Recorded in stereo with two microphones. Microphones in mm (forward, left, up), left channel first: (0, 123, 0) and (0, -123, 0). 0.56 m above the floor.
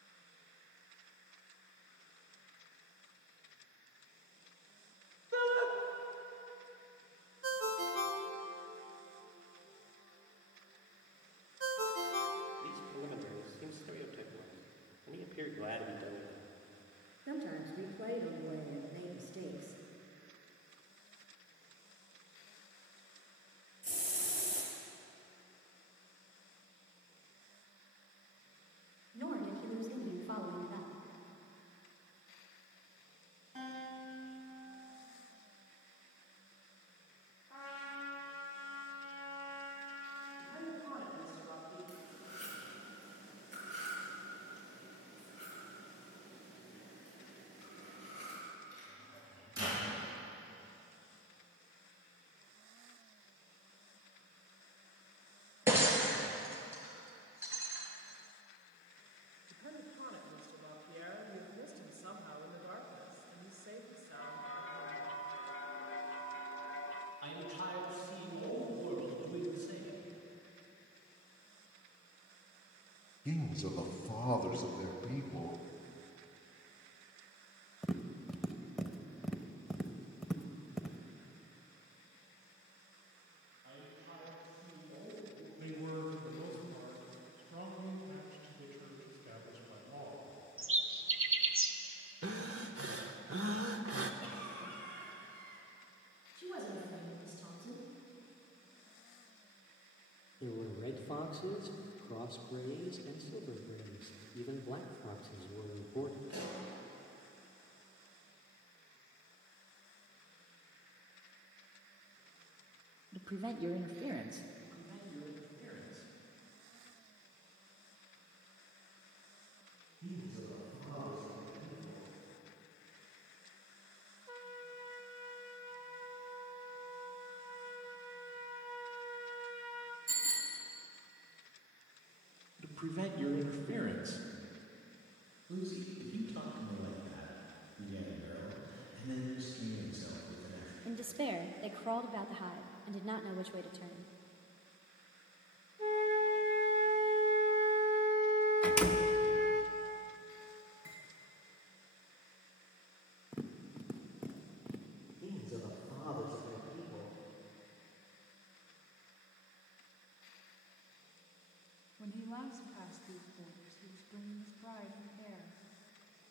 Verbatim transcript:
and he appeared glad to be done with it. Sometimes we played on the way and made mistakes. Nor did he lose Indy following it up. Depend upon it, Mister LaPierre, you have missed him somehow in the darkness, and he's safe and sound. I am tired of seeing all the world doing the same. Kings are the fathers of their people. There were red foxes, cross grays, and silver grays. Even black foxes were important. To prevent your interference. Prevent your interference. These are the fathers of the people. To prevent your interference. Lucy, if you talk to me like that, began the girl, and then restrained himself with an effort. In despair, they crawled about the hive and did not know which way to turn. These are the fathers of their people. When he last passed these borders, he was bringing his bride from there.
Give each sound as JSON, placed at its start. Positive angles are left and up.
{"t": 5.3, "sound": "a shout", "side_deg": -65, "distance_m": 1.8}
{"t": 7.4, "sound": "a ringtone", "side_deg": -70, "distance_m": 1.1}
{"t": 12.6, "sound": "a man speaking", "side_deg": -30, "distance_m": 1.2}
{"t": 17.3, "sound": "a woman speaking", "side_deg": -50, "distance_m": 1.2}
{"t": 23.8, "sound": "a hiss", "side_deg": 30, "distance_m": 3.5}
{"t": 29.1, "sound": "a woman speaking", "side_deg": -50, "distance_m": 2.0}
{"t": 33.5, "sound": "a guitar", "side_deg": -30, "distance_m": 4.0}
{"t": 37.5, "sound": "a trumpet", "side_deg": 10, "distance_m": 5.5}
{"t": 40.4, "sound": "a woman speaking", "side_deg": 10, "distance_m": 5.5}
{"t": 41.9, "sound": "cutlery clinking", "side_deg": -45, "distance_m": 5.5}
{"t": 48.7, "sound": "a microwave", "side_deg": -15, "distance_m": 5.5}
{"t": 55.7, "sound": "breaking glass", "side_deg": -10, "distance_m": 2.5}
{"t": 59.5, "sound": "a woman speaking", "side_deg": -60, "distance_m": 1.5}
{"t": 64.1, "sound": "a bell", "side_deg": 60, "distance_m": 0.7}
{"t": 67.2, "sound": "a man speaking", "side_deg": -75, "distance_m": 3.0}
{"t": 73.2, "sound": "a man speaking", "side_deg": 15, "distance_m": 1.0}
{"t": 77.8, "sound": "tapping", "side_deg": 0, "distance_m": 0.7}
{"t": 83.6, "sound": "a man speaking", "side_deg": -50, "distance_m": 3.5}
{"t": 85.6, "sound": "a man speaking", "side_deg": -40, "distance_m": 3.5}
{"t": 90.6, "sound": "a bird", "side_deg": -60, "distance_m": 0.8}
{"t": 92.2, "sound": "breathing", "side_deg": -65, "distance_m": 0.8}
{"t": 94.2, "sound": "a cough", "side_deg": 5, "distance_m": 3.0}
{"t": 96.3, "sound": "a woman speaking", "side_deg": -10, "distance_m": 5.5}
{"t": 100.4, "sound": "a man speaking", "side_deg": 20, "distance_m": 1.3}
{"t": 106.3, "sound": "a pop", "side_deg": -85, "distance_m": 2.5}
{"t": 113.1, "sound": "a man speaking", "side_deg": -15, "distance_m": 0.6}
{"t": 114.5, "sound": "a man speaking", "side_deg": 0, "distance_m": 4.0}
{"t": 120.0, "sound": "a man speaking", "side_deg": -75, "distance_m": 4.5}
{"t": 124.3, "sound": "a trumpet", "side_deg": -20, "distance_m": 1.6}
{"t": 130.1, "sound": "a bicycle bell", "side_deg": -35, "distance_m": 3.0}
{"t": 132.6, "sound": "a man speaking", "side_deg": -30, "distance_m": 1.1}
{"t": 135.5, "sound": "a man speaking", "side_deg": -60, "distance_m": 2.0}
{"t": 140.8, "sound": "a woman speaking", "side_deg": -20, "distance_m": 0.6}
{"t": 145.8, "sound": "a flute", "side_deg": -25, "distance_m": 1.5}
{"t": 148.6, "sound": "a door slam", "side_deg": 5, "distance_m": 0.6}
{"t": 150.8, "sound": "cutlery clinking", "side_deg": -65, "distance_m": 3.0}
{"t": 153.3, "sound": "tapping", "side_deg": -10, "distance_m": 0.7}
{"t": 155.2, "sound": "a man speaking", "side_deg": 15, "distance_m": 1.8}
{"t": 162.0, "sound": "a woman speaking", "side_deg": 10, "distance_m": 1.0}